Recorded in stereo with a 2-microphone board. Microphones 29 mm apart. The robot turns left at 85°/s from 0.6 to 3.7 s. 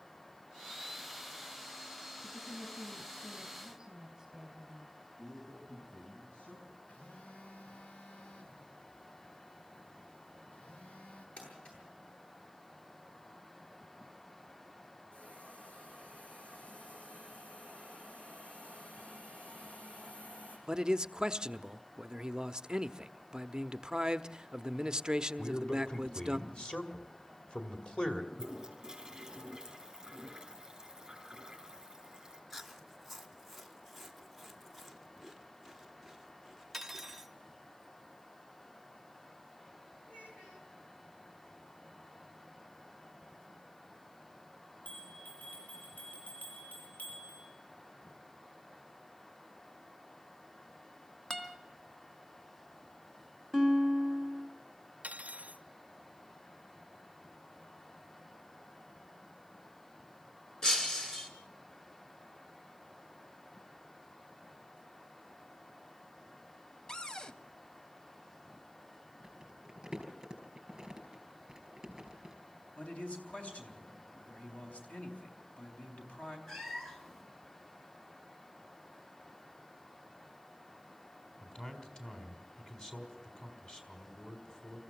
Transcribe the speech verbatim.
But it is questionable whether he lost anything by being deprived of the ministrations of the backwoods dump. Circle from the clearing. But it is questionable whether he lost anything by being deprived. From time to time, he consulted the compass on the board before the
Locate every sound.
2.2 s a woman speaking: 30° right, 3.5 m; by 5.0 s 155° right, 3.5 m
5.2 s a man speaking: 35° left (ahead or behind), 5.5 m
6.9 s a phone buzzing: 50° left (ahead or behind), 1.9 m
11.4 s crumpling: 45° left (ahead or behind), 9.5 m
15.1 s a hiss: 45° left (ahead or behind), 5.5 m
20.7 s a man speaking: 25° right (ahead or behind), 0.7 m
25.4 s a man speaking: 40° left (ahead or behind), 2.5 m
28.3 s a toilet flushing: 20° right (ahead or behind), 4.5 m
32.5 s chewing: 5° right (ahead or behind), 1.2 m
36.7 s cutlery clinking: 5° right (ahead or behind), 1.0 m
40.0 s a child speaking: 65° left (ahead or behind), 8.5 m
44.9 s a bell: 85° left, 8 m
51.3 s a guitar: 10° left (ahead or behind), 1.8 m
53.5 s a guitar: 5° left (ahead or behind), 2.5 m
55.0 s cutlery clinking: 60° right (ahead or behind), 0.6 m
60.6 s breaking glass: 30° left (ahead or behind), 2.5 m
66.9 s a cupboard door: 25° left (ahead or behind), 0.8 m
69.2 s crumpling: 20° right (ahead or behind), 5 m
72.8 s a man speaking: 50° left (ahead or behind), 3.5 m
76.5 s a cat meowing: 10° left (ahead or behind), 1.9 m
81.4 s a man speaking: 35° left (ahead or behind), 4 m